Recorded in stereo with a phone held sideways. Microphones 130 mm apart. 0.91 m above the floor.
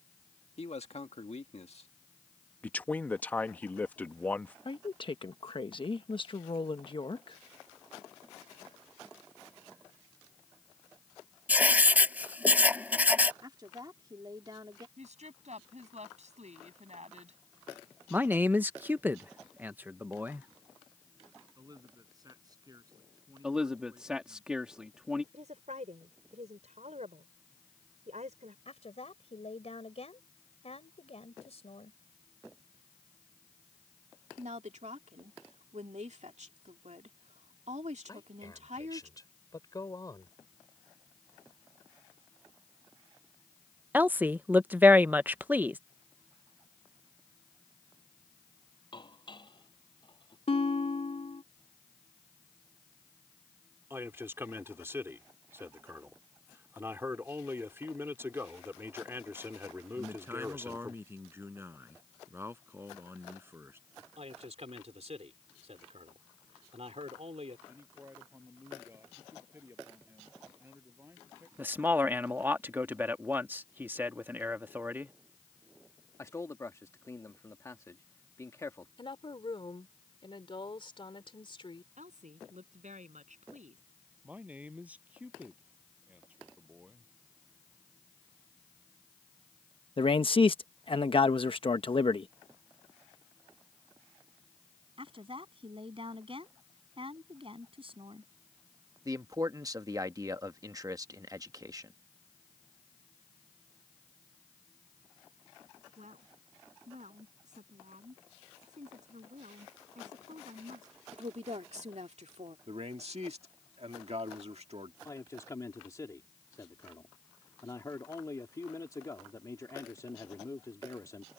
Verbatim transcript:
He was conquered weakness. Between the time he lifted one... Are you taken crazy, Mister Roland York? After that, he lay down again. He stripped up his left sleeve and added, "My name is Cupid," answered the boy. Elizabeth sat scarcely twenty... Elizabeth sat scarcely twenty... It is affrighting. It is intolerable. The eyes can... After that, he lay down again and began to snore. Now the Draken, when they fetched the wood, always took I an entire... Patient, but go on. Elsie looked very much pleased. I have just come into the city, said the colonel, and I heard only a few minutes ago that Major Anderson had removed his garrison. The time of our meeting drew nigh. Ralph called on me first. I have just come into the city, said the colonel, and I heard only a... Then he cried upon the moon god, who took pity upon him, and under divine protection... The smaller animal ought to go to bed at once, he said with an air of authority. I stole the brushes to clean them from the passage, being careful. An upper room in a dull Stoniton street. Elsie looked very much pleased. My name is Cupid, answered the boy. The rain ceased, and the god was restored to liberty. After that, he lay down again and began to snore. The importance of the idea of interest in education. Well, well, said the lad, since it's her will, I suppose I must. It will be dark soon after four. The rain ceased, and the god was restored. I have just come into the city, said the colonel, and I heard only a few minutes ago that Major Anderson had removed his garrison.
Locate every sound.
0.6 s a man speaking: 60° left (ahead or behind)
2.6 s a man speaking: 15° left (ahead or behind)
4.7 s a woman speaking: 40° left (ahead or behind)
11.5 s writing: 10° right (ahead or behind)
13.4 s a woman speaking: 35° right (ahead or behind)
15.0 s a woman speaking: 65° right (ahead or behind)
18.1 s a man speaking: 15° right (ahead or behind)
21.6 s a man speaking: 30° right (ahead or behind)
23.4 s a man speaking: 5° right (ahead or behind)
25.3 s a woman speaking: 70° right (ahead or behind)
28.6 s a woman speaking: 60° left (ahead or behind)
34.4 s a woman speaking: 70° right (ahead or behind)
38.1 s a man speaking: 30° left (ahead or behind)
43.9 s a woman speaking: 15° right (ahead or behind)
48.9 s dishes clattering: 40° left (ahead or behind)
50.5 s a guitar: 55° left (ahead or behind)
53.9 s a man speaking: 20° right (ahead or behind)
60.0 s a man speaking: 20° right (ahead or behind)
64.2 s a man speaking: 60° right (ahead or behind)
67.7 s a man speaking: 20° right (ahead or behind)
71.6 s a man speaking: 15° right (ahead or behind)
76.2 s a man speaking: 25° left (ahead or behind)
79.0 s a woman speaking: 45° left (ahead or behind)
82.0 s a woman speaking: 75° right (ahead or behind)
84.2 s a man speaking: 10° right (ahead or behind)
90.0 s a man speaking: 45° left (ahead or behind)
95.0 s a woman speaking: 45° right (ahead or behind)
99.0 s a man speaking: 30° right (ahead or behind)
106.0 s a woman speaking: 75° right (ahead or behind)
111.1 s a woman speaking: 65° right (ahead or behind)
112.7 s a man speaking: 55° right (ahead or behind)
115.0 s a man speaking: 30° left (ahead or behind)